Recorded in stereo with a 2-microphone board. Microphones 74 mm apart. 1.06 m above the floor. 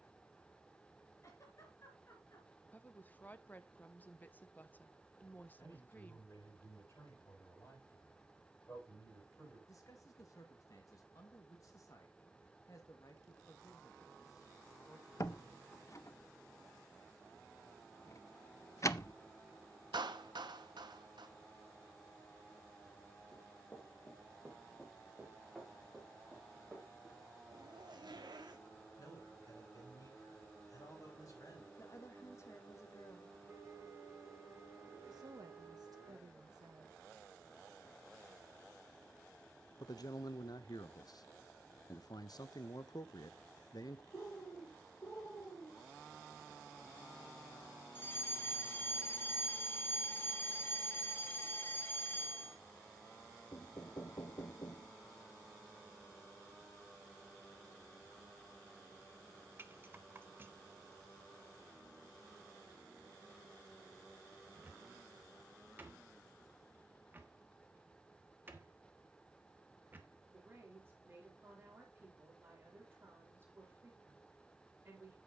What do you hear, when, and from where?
1.2 s a giggle: 40° left (ahead or behind), 2.5 m
2.7 s a woman speaking: 25° left (ahead or behind), 0.7 m
5.6 s a man speaking: 40° left (ahead or behind), 6.5 m
9.7 s a man speaking: 50° left (ahead or behind), 1.4 m
15.2 s a door slam: 45° left (ahead or behind), 0.5 m
19.9 s a clap: 75° right (ahead or behind), 1.2 m
23.3 s running footsteps: 25° left (ahead or behind), 3 m; by 27.2 s 15° right (ahead or behind), 5 m
27.4 s a zipper: 75° right (ahead or behind), 1.3 m
29.0 s a man speaking: 50° left (ahead or behind), 6 m
31.8 s a woman speaking: 40° left (ahead or behind), 1.7 m
33.5 s a flute: 25° right (ahead or behind), 3.5 m
35.1 s a woman speaking: 60° right (ahead or behind), 1.2 m
39.8 s a man speaking: 60° left (ahead or behind), 0.7 m
44.1 s a bird: 35° left (ahead or behind), 6.5 m
48.0 s a fire alarm: 30° left (ahead or behind), 1.3 m
53.5 s knocking: 55° left (ahead or behind), 0.7 m
59.6 s a rattle: 30° right (ahead or behind), 0.6 m
64.5 s a cupboard door: 25° right (ahead or behind), 1.2 m
70.3 s a woman speaking: 30° right (ahead or behind), 4.5 m